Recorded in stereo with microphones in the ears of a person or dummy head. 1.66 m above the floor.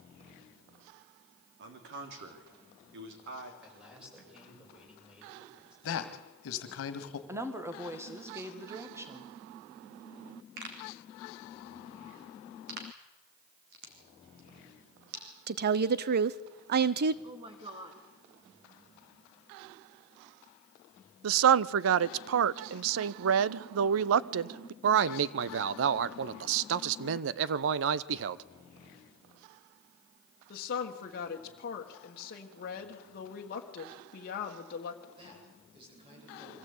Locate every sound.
1.6 s a man speaking: 60° right (ahead or behind), 3 m
3.6 s a man speaking: 5° right (ahead or behind), 7.5 m
5.8 s a man speaking: 75° left (ahead or behind), 1.8 m
7.3 s a woman speaking: 15° right (ahead or behind), 1.8 m
10.6 s a pop: 55° right (ahead or behind), 2.5 m
15.5 s a woman speaking: 50° right (ahead or behind), 0.6 m
17.2 s a woman speaking: 25° right (ahead or behind), 1.6 m
21.2 s a woman speaking: 70° right (ahead or behind), 0.5 m
24.8 s a man speaking: 65° right (ahead or behind), 0.8 m
30.5 s a woman speaking: 50° left (ahead or behind), 1.5 m
35.2 s a man speaking: 30° right (ahead or behind), 9.5 m